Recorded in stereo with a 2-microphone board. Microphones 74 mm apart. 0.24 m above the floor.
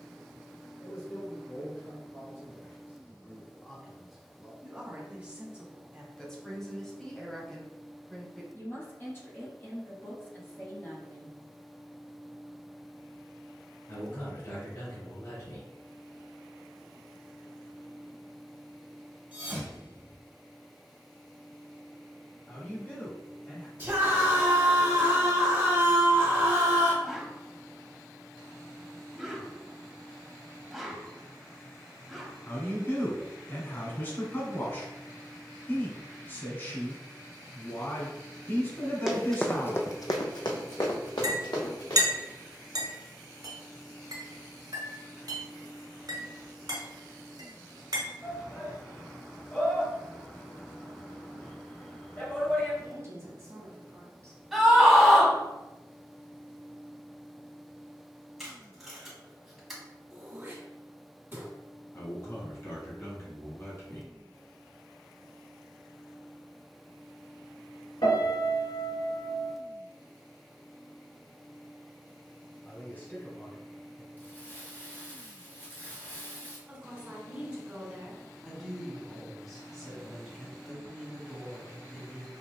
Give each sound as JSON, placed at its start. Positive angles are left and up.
{"t": 0.8, "sound": "a man speaking", "side_deg": 55, "distance_m": 1.8}
{"t": 4.6, "sound": "a woman speaking", "side_deg": -15, "distance_m": 1.5}
{"t": 6.2, "sound": "a woman speaking", "side_deg": 5, "distance_m": 1.2}
{"t": 8.5, "sound": "a woman speaking", "side_deg": 35, "distance_m": 1.7}
{"t": 13.9, "sound": "a man speaking", "side_deg": 45, "distance_m": 2.0}
{"t": 19.3, "sound": "a thud", "side_deg": -20, "distance_m": 1.7}
{"t": 22.5, "sound": "a man speaking", "side_deg": 20, "distance_m": 1.2}
{"t": 23.8, "sound": "a scream", "side_deg": -25, "distance_m": 1.3}
{"t": 27.0, "sound": "a whoosh", "side_deg": -5, "distance_m": 0.7}
{"t": 32.5, "sound": "a man speaking", "side_deg": 30, "distance_m": 1.9}
{"t": 39.1, "sound": "running footsteps", "side_deg": -5, "distance_m": 0.9}
{"t": 41.2, "sound": "a clink", "side_deg": -65, "distance_m": 1.4}
{"t": 48.2, "sound": "a shout", "side_deg": 25, "distance_m": 1.9}
{"t": 52.8, "sound": "a woman speaking", "side_deg": -40, "distance_m": 1.6}
{"t": 54.5, "sound": "a scream", "side_deg": -5, "distance_m": 1.7}
{"t": 58.4, "sound": "tape being pulled", "side_deg": -5, "distance_m": 1.4}
{"t": 60.1, "sound": "throat clearing", "side_deg": -25, "distance_m": 1.8}
{"t": 61.9, "sound": "a man speaking", "side_deg": 40, "distance_m": 1.4}
{"t": 68.0, "sound": "a piano", "side_deg": 70, "distance_m": 1.7}
{"t": 72.7, "sound": "a man speaking", "side_deg": 25, "distance_m": 1.4}
{"t": 74.2, "sound": "crumpling", "side_deg": 25, "distance_m": 1.4}
{"t": 76.7, "sound": "a woman speaking", "side_deg": -15, "distance_m": 1.9}
{"t": 78.4, "sound": "a woman speaking", "side_deg": 0, "distance_m": 2.0}